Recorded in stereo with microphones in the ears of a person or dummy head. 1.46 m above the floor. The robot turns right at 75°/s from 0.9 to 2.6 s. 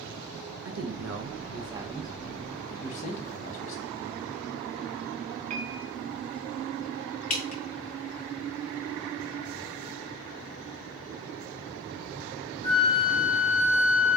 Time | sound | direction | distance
0.6 | a man speaking | 85° right | 0.8 m
5.5 | a piano | 30° right (ahead or behind) | 0.5 m
7.3 | dripping | 30° left (ahead or behind) | 0.6 m
12.6 | a flute | 35° left (ahead or behind) | 0.8 m